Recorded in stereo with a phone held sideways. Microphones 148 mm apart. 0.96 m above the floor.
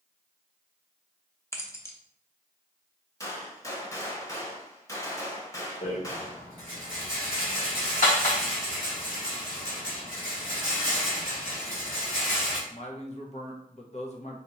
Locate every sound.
1.5 s keys jangling: 20° left (ahead or behind), 0.6 m
3.2 s a gunshot: 20° left (ahead or behind), 1.0 m
5.8 s a rattle: 80° left, 1.7 m
12.7 s a man speaking: 50° left (ahead or behind), 0.8 m